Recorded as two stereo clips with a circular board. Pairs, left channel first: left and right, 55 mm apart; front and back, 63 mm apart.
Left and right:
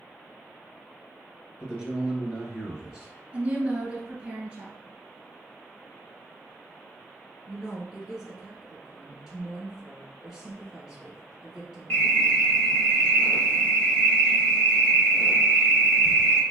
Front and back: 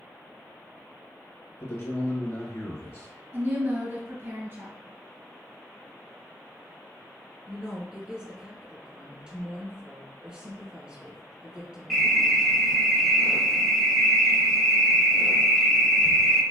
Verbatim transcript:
But the gentleman would not hear of this. A new mode of preparing chapel. You know, it is a capital crime to mourn for or sympathize with a victim.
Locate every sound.
1.6 s a man speaking: 15° right, 1.7 m
3.3 s a woman speaking: 145° right, 1.8 m
7.5 s a woman speaking: 140° right, 1.4 m
11.9 s an alarm: 85° left, 1.3 m